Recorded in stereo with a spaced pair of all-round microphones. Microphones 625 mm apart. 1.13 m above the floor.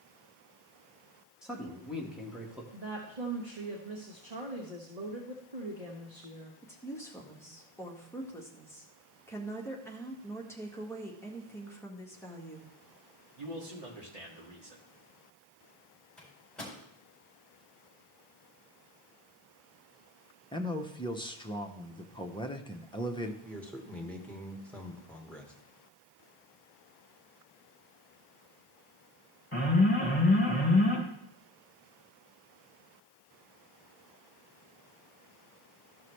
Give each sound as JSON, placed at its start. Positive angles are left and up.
{"t": 1.4, "sound": "a man speaking", "side_deg": 0, "distance_m": 1.4}
{"t": 2.7, "sound": "a woman speaking", "side_deg": -75, "distance_m": 1.5}
{"t": 6.6, "sound": "a woman speaking", "side_deg": 5, "distance_m": 1.5}
{"t": 13.4, "sound": "a man speaking", "side_deg": -65, "distance_m": 2.5}
{"t": 16.2, "sound": "a microwave", "side_deg": 0, "distance_m": 4.0}
{"t": 20.5, "sound": "a man speaking", "side_deg": 5, "distance_m": 0.8}
{"t": 23.4, "sound": "a man speaking", "side_deg": 0, "distance_m": 1.4}
{"t": 29.5, "sound": "an alarm", "side_deg": 20, "distance_m": 3.0}